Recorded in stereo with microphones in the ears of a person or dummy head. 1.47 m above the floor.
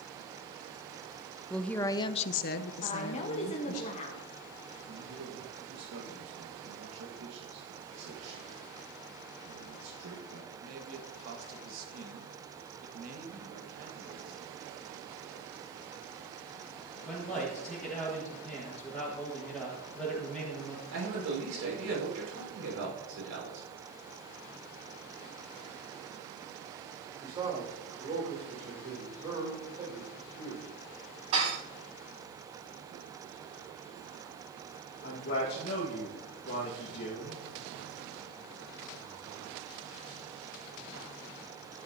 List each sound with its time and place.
1.5 s a woman speaking: centre (ahead or behind), 0.6 m; by 3.8 s 70° left (ahead or behind), 1.0 m
2.8 s a woman speaking: 40° left (ahead or behind), 1.1 m
4.9 s a man speaking: 85° right, 1.8 m
10.5 s a man speaking: 50° right (ahead or behind), 1.8 m
17.1 s a man speaking: 5° left (ahead or behind), 1.9 m
20.9 s a man speaking: 90° right, 5 m
27.2 s a man speaking: 25° right (ahead or behind), 5.5 m
31.3 s dishes clattering: 35° right (ahead or behind), 3 m
35.0 s a man speaking: 50° left (ahead or behind), 2 m